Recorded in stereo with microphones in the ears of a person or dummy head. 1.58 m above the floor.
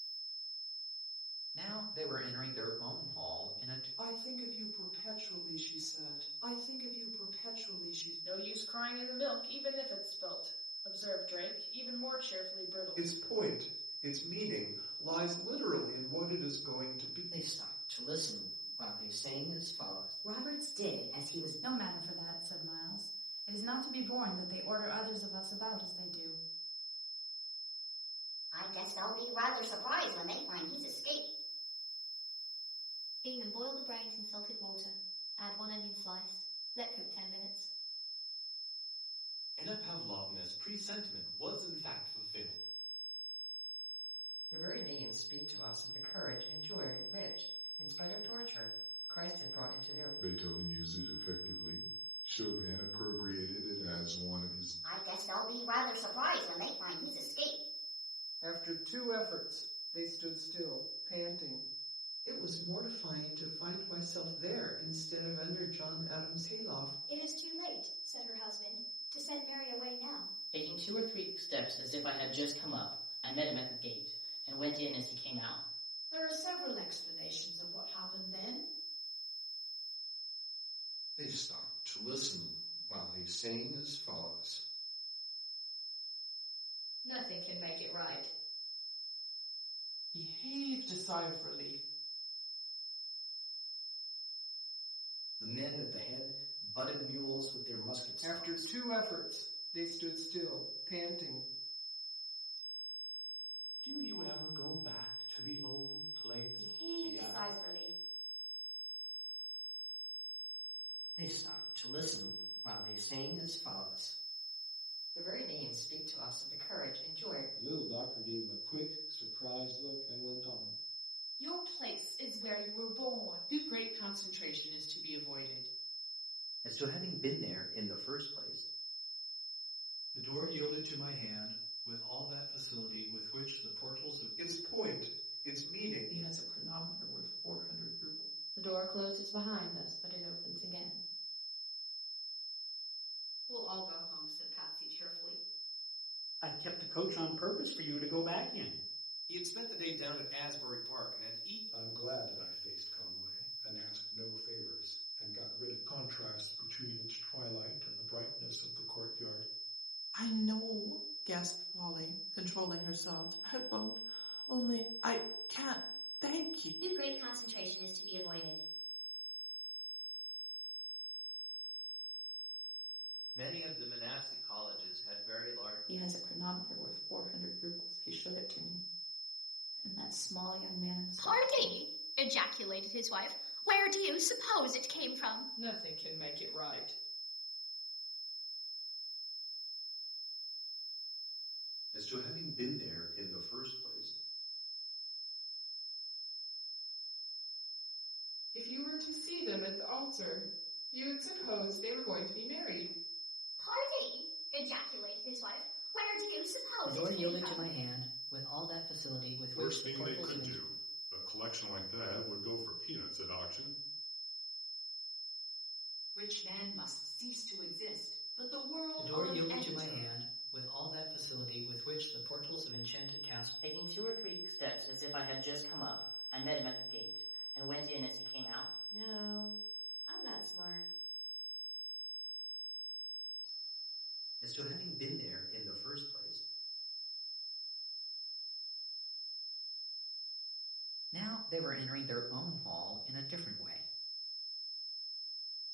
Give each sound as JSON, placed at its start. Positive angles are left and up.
{"t": 1.5, "sound": "a man speaking", "side_deg": 5, "distance_m": 1.2}
{"t": 4.0, "sound": "a woman speaking", "side_deg": 20, "distance_m": 1.7}
{"t": 6.4, "sound": "a woman speaking", "side_deg": 65, "distance_m": 1.3}
{"t": 8.2, "sound": "a woman speaking", "side_deg": 35, "distance_m": 1.3}
{"t": 13.0, "sound": "a man speaking", "side_deg": -50, "distance_m": 1.3}
{"t": 17.3, "sound": "a man speaking", "side_deg": -20, "distance_m": 1.2}
{"t": 20.2, "sound": "a woman speaking", "side_deg": -35, "distance_m": 1.2}
{"t": 21.6, "sound": "a woman speaking", "side_deg": -65, "distance_m": 0.9}
{"t": 28.5, "sound": "a woman speaking", "side_deg": 15, "distance_m": 2.0}
{"t": 33.2, "sound": "a woman speaking", "side_deg": 5, "distance_m": 1.7}
{"t": 39.6, "sound": "a man speaking", "side_deg": 30, "distance_m": 2.0}
{"t": 44.5, "sound": "a man speaking", "side_deg": 65, "distance_m": 1.4}
{"t": 50.2, "sound": "a man speaking", "side_deg": 10, "distance_m": 2.5}
{"t": 54.8, "sound": "a woman speaking", "side_deg": 15, "distance_m": 1.9}
{"t": 58.4, "sound": "a woman speaking", "side_deg": -15, "distance_m": 0.9}
{"t": 62.3, "sound": "a woman speaking", "side_deg": -50, "distance_m": 1.2}
{"t": 67.1, "sound": "a woman speaking", "side_deg": 30, "distance_m": 1.7}
{"t": 70.5, "sound": "a man speaking", "side_deg": 30, "distance_m": 1.0}
{"t": 76.1, "sound": "a woman speaking", "side_deg": 25, "distance_m": 2.0}
{"t": 81.2, "sound": "a man speaking", "side_deg": 10, "distance_m": 2.5}
{"t": 87.0, "sound": "a woman speaking", "side_deg": 45, "distance_m": 2.5}
{"t": 90.1, "sound": "a woman speaking", "side_deg": 5, "distance_m": 1.5}
{"t": 95.4, "sound": "a man speaking", "side_deg": 60, "distance_m": 1.6}
{"t": 98.2, "sound": "a woman speaking", "side_deg": 5, "distance_m": 1.6}
{"t": 103.8, "sound": "a man speaking", "side_deg": 40, "distance_m": 1.7}
{"t": 106.6, "sound": "a woman speaking", "side_deg": 20, "distance_m": 2.0}
{"t": 111.2, "sound": "a man speaking", "side_deg": 15, "distance_m": 2.5}
{"t": 115.2, "sound": "a man speaking", "side_deg": 25, "distance_m": 2.0}
{"t": 117.5, "sound": "a man speaking", "side_deg": 35, "distance_m": 2.5}
{"t": 121.4, "sound": "a woman speaking", "side_deg": 30, "distance_m": 2.5}
{"t": 123.5, "sound": "a woman speaking", "side_deg": 25, "distance_m": 1.0}
{"t": 126.6, "sound": "a man speaking", "side_deg": -10, "distance_m": 0.7}
{"t": 130.1, "sound": "a man speaking", "side_deg": 50, "distance_m": 2.5}
{"t": 134.4, "sound": "a man speaking", "side_deg": 45, "distance_m": 1.7}
{"t": 136.1, "sound": "a woman speaking", "side_deg": 45, "distance_m": 2.5}
{"t": 138.6, "sound": "a woman speaking", "side_deg": -5, "distance_m": 0.8}
{"t": 143.5, "sound": "a woman speaking", "side_deg": 55, "distance_m": 1.7}
{"t": 146.4, "sound": "a man speaking", "side_deg": 15, "distance_m": 0.9}
{"t": 149.3, "sound": "a man speaking", "side_deg": 70, "distance_m": 0.9}
{"t": 151.7, "sound": "a man speaking", "side_deg": 50, "distance_m": 1.6}
{"t": 155.9, "sound": "a man speaking", "side_deg": 70, "distance_m": 1.3}
{"t": 160.1, "sound": "a woman speaking", "side_deg": 70, "distance_m": 0.6}
{"t": 166.8, "sound": "a woman speaking", "side_deg": -65, "distance_m": 1.2}
{"t": 173.3, "sound": "a man speaking", "side_deg": 10, "distance_m": 0.8}
{"t": 175.9, "sound": "a woman speaking", "side_deg": 35, "distance_m": 0.7}
{"t": 181.2, "sound": "a woman speaking", "side_deg": 65, "distance_m": 0.5}
{"t": 185.6, "sound": "a woman speaking", "side_deg": 35, "distance_m": 0.7}
{"t": 191.9, "sound": "a man speaking", "side_deg": 30, "distance_m": 1.9}
{"t": 198.5, "sound": "a woman speaking", "side_deg": 65, "distance_m": 1.5}
{"t": 203.6, "sound": "a woman speaking", "side_deg": 20, "distance_m": 1.9}
{"t": 206.8, "sound": "a man speaking", "side_deg": 25, "distance_m": 0.6}
{"t": 209.6, "sound": "a man speaking", "side_deg": 80, "distance_m": 0.9}
{"t": 216.2, "sound": "a woman speaking", "side_deg": 40, "distance_m": 1.9}
{"t": 219.0, "sound": "a man speaking", "side_deg": 75, "distance_m": 1.1}
{"t": 223.6, "sound": "a man speaking", "side_deg": 15, "distance_m": 2.0}
{"t": 228.9, "sound": "a woman speaking", "side_deg": 20, "distance_m": 2.0}
{"t": 234.4, "sound": "a man speaking", "side_deg": 50, "distance_m": 1.4}
{"t": 241.1, "sound": "a man speaking", "side_deg": -45, "distance_m": 0.6}